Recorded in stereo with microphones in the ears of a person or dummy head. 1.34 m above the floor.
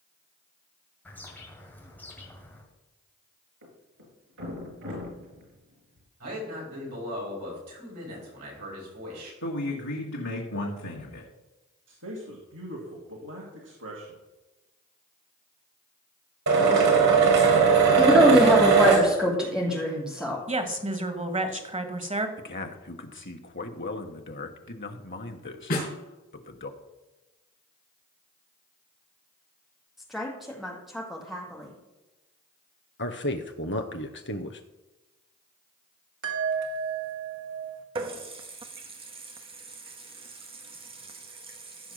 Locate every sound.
1.1 s a bird: 10° left (ahead or behind), 2 m
3.6 s a thud: 75° right (ahead or behind), 4 m
6.2 s a man speaking: 70° right (ahead or behind), 6 m
9.4 s a man speaking: 70° left (ahead or behind), 1.6 m
11.9 s a man speaking: 65° right (ahead or behind), 1.8 m
16.5 s a drill: 70° right (ahead or behind), 2.5 m
18.0 s a woman speaking: centre (ahead or behind), 3 m
20.5 s a woman speaking: 25° right (ahead or behind), 1.5 m
22.4 s a man speaking: 50° left (ahead or behind), 1.0 m
25.7 s a snare drum: 55° left (ahead or behind), 5.5 m
30.0 s a woman speaking: centre (ahead or behind), 2.0 m
33.0 s a man speaking: 55° left (ahead or behind), 0.6 m
36.2 s a chime: 65° right (ahead or behind), 1.9 m
38.0 s a running tap: 30° right (ahead or behind), 1.0 m